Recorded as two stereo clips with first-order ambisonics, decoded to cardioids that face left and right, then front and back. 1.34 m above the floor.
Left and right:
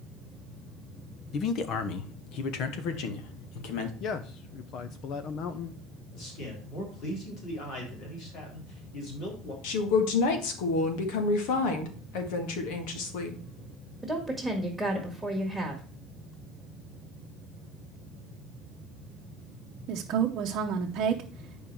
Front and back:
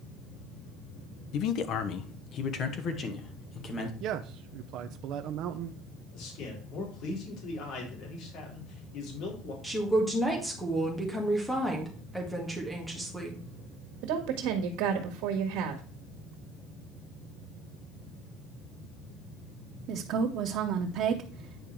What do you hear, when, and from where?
1.3 s a man speaking: 35° left, 0.8 m; by 3.9 s 65° left, 2 m
4.0 s a man speaking: 140° left, 0.6 m
6.1 s a man speaking: 45° left, 3.5 m
9.6 s a woman speaking: 90° left, 2 m
14.0 s a woman speaking: straight behind, 1.6 m
19.9 s a woman speaking: 140° right, 0.9 m